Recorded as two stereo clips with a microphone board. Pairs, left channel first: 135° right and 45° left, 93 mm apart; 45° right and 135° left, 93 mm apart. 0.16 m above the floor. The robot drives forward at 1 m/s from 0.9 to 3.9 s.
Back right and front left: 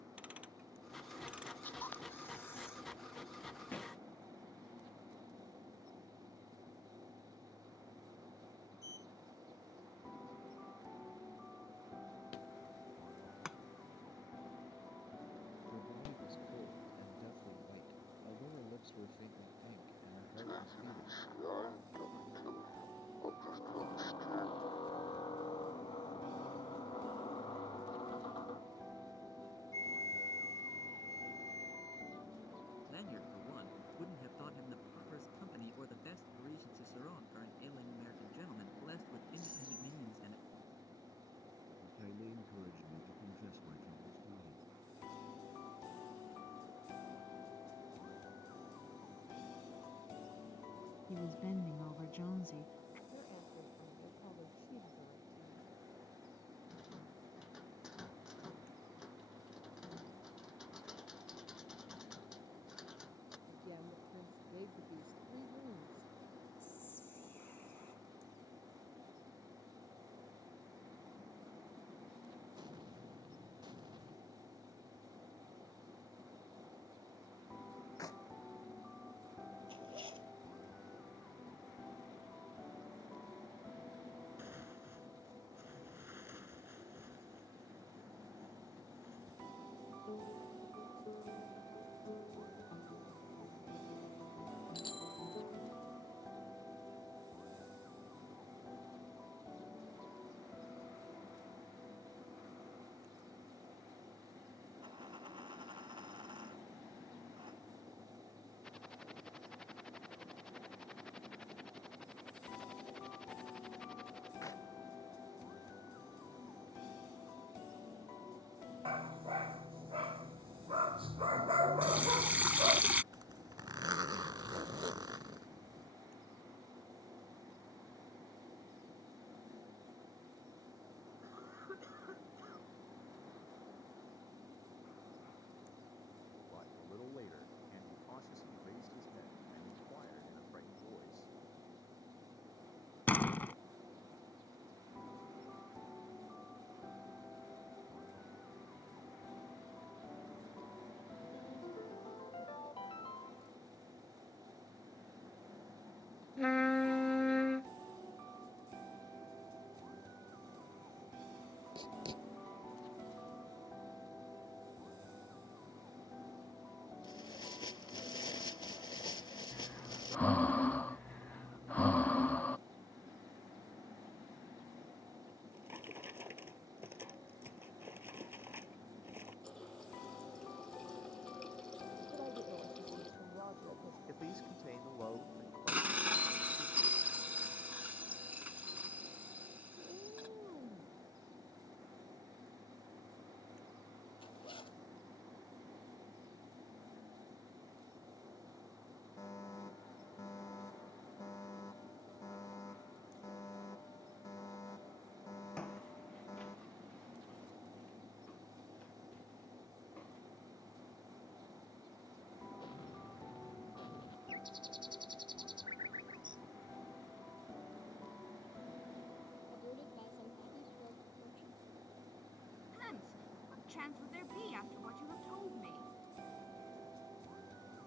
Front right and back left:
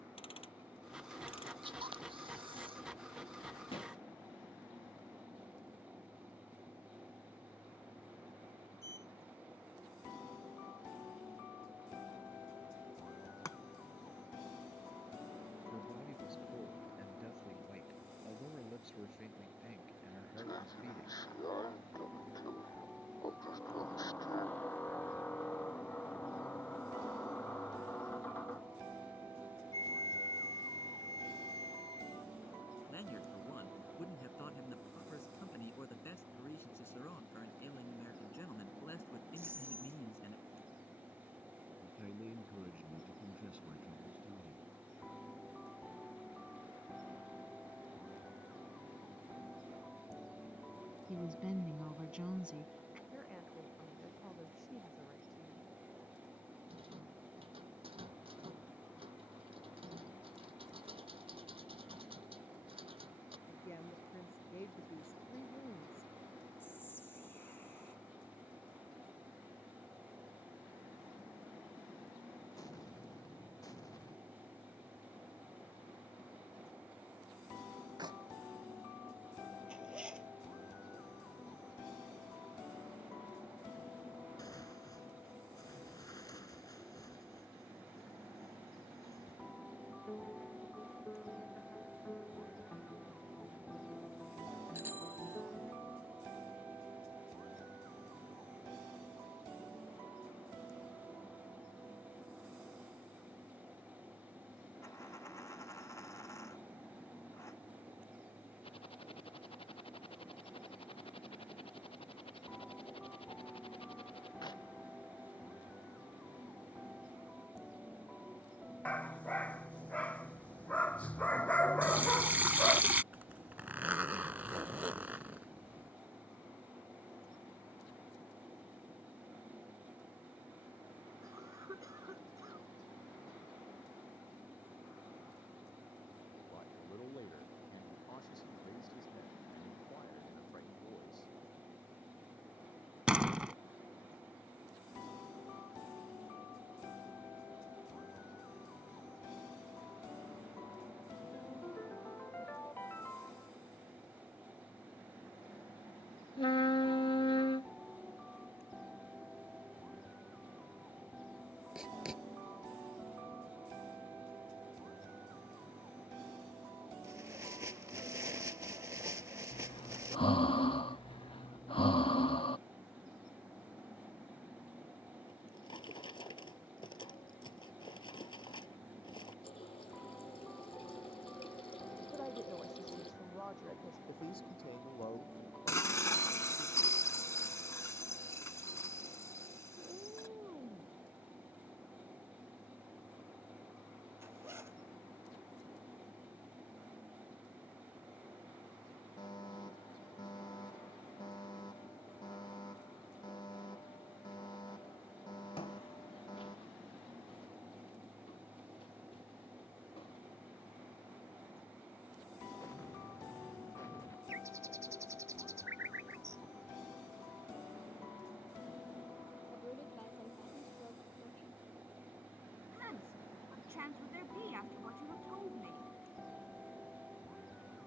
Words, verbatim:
Her body was cold and deathly white, although her lips were faintly pink and her heart was beating. Lanyard, for one, wouldn't have thought him the properest company or the best Parisian cicerone for an ailing American gentleman blessed with independent means and... He kindly encouraged me to confess my troubles to him. He was bending over Jonesy. Your Aunt Great-Grandmother called her she has a right to you. Again, the prince gave the beast three wounds. If these contain the loaves and chance would there be after what you have told me?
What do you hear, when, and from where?
0.2 s ticking: 30° right; by 1.5 s 35° right
1.6 s a camera shutter: 155° left; by 2.8 s 160° left
3.7 s a thud: 65° right
8.8 s a sliding door: 90° left
13.4 s chopping: 35° right
15.7 s a man speaking: 145° right
20.4 s laughter: 90° right
23.5 s a squeak: 115° right
29.7 s a flute: 85° right
32.9 s a man speaking: 95° right
39.4 s keys jangling: 70° left
41.8 s a man speaking: 70° left
51.1 s a woman speaking: 160° right
53.1 s a woman speaking: 135° right
56.7 s a rattle: 125° left
63.5 s a woman speaking: 15° left
66.6 s whispering: 90° right
72.6 s an explosion: 5° left
78.0 s a clap: 175° left
79.7 s a zipper: 60° left
84.4 s tearing paper: 10° right
90.1 s a piano: 120° right
94.7 s a bicycle bell: 160° right
104.8 s a dropped coin: 15° left
108.6 s typing on a keyboard: 55° right
114.4 s a clap: 80° right
118.8 s a dog barking: 30° left
121.8 s a running tap: 90° left
123.1 s a zipper: 70° left
131.2 s a cough: 95° left
136.5 s a man speaking: 85° right
143.1 s a door slam: 165° right
151.3 s a ringtone: 110° right
156.4 s a trumpet: 55° right
161.8 s writing: 55° left
167.0 s tearing paper: 165° right
169.5 s breathing: 65° right
175.3 s a drawer: 20° right
179.4 s a running tap: 55° right
182.1 s a woman speaking: 50° left
184.1 s a man speaking: 55° right
185.7 s dishes clattering: 15° right
189.8 s a cat meowing: 80° left
194.2 s a zipper: 160° right
199.2 s a fire alarm: 80° right
205.6 s footsteps: 55° right; by 210.3 s 60° right
212.6 s an explosion: 105° right
214.3 s a bird: 75° left
219.5 s a woman speaking: 115° right
222.7 s a woman speaking: 130° left